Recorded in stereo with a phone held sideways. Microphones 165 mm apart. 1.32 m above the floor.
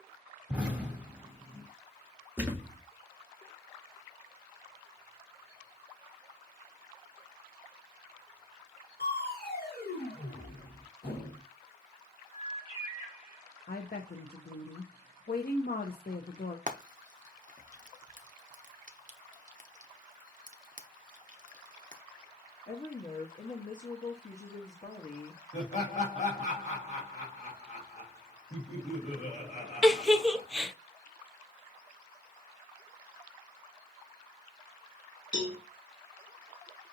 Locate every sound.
0.5 s an explosion: 10° right (ahead or behind), 1.4 m
2.4 s a thud: 15° right (ahead or behind), 0.8 m
9.0 s crushing: 75° left (ahead or behind), 1.8 m
12.3 s a bird: 50° left (ahead or behind), 3.5 m
13.7 s a woman speaking: 70° left (ahead or behind), 0.6 m
16.7 s frying: 55° right (ahead or behind), 0.6 m
22.7 s a woman speaking: 50° left (ahead or behind), 0.9 m
25.5 s laughter: 45° left (ahead or behind), 1.4 m
29.8 s a giggle: 5° right (ahead or behind), 0.6 m
35.3 s a cowbell: 25° left (ahead or behind), 2.5 m